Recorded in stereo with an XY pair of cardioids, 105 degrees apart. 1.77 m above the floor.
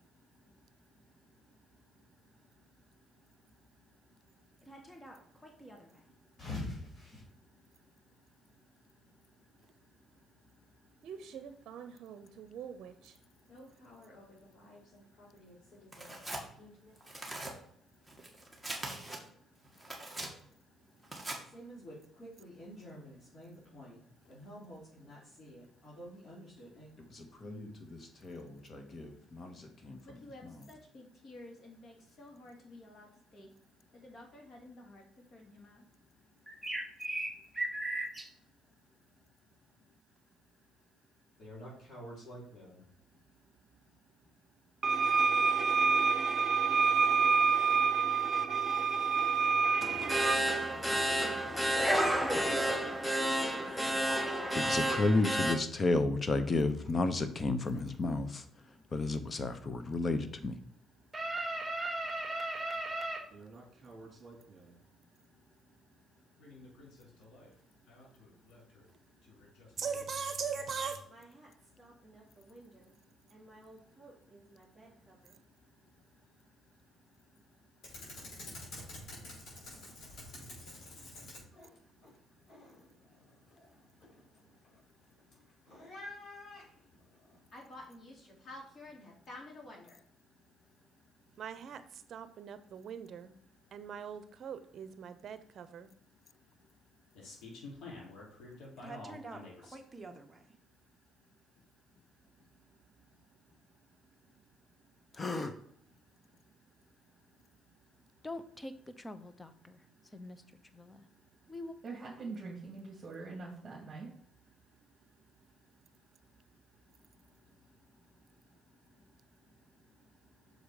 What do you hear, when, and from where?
4.6 s a woman speaking: 10° left, 1.4 m
6.4 s a thud: 30° left, 4 m
11.0 s a woman speaking: 65° right, 0.7 m
13.5 s a woman speaking: 50° left, 4 m
15.9 s tearing paper: 5° right, 1.8 m
21.4 s a woman speaking: 35° left, 3.5 m
27.0 s a man speaking: 40° left, 1.9 m
30.1 s a woman speaking: 40° left, 3 m
36.5 s a bird: 5° right, 1.5 m
41.4 s a man speaking: 50° left, 5 m
44.8 s a violin: 40° right, 0.7 m
49.8 s an alarm: 5° left, 1.0 m
54.5 s a man speaking: 35° left, 0.9 m
61.1 s a scream: 20° right, 2.5 m
63.3 s a man speaking: 35° right, 3 m
66.4 s a man speaking: 65° left, 4.5 m
69.8 s singing: 35° right, 1.2 m
71.1 s a woman speaking: straight ahead, 2.5 m
77.8 s typing on a keyboard: 55° left, 5 m
81.5 s a cat meowing: 45° left, 5 m
87.5 s a woman speaking: 35° left, 3.5 m
91.4 s a woman speaking: 55° right, 0.8 m
97.2 s a man speaking: 70° left, 5 m
98.8 s a woman speaking: 15° right, 1.3 m
105.1 s a gasp: 25° left, 0.9 m
108.2 s a woman speaking: 15° left, 0.8 m
111.8 s a woman speaking: 30° right, 2.5 m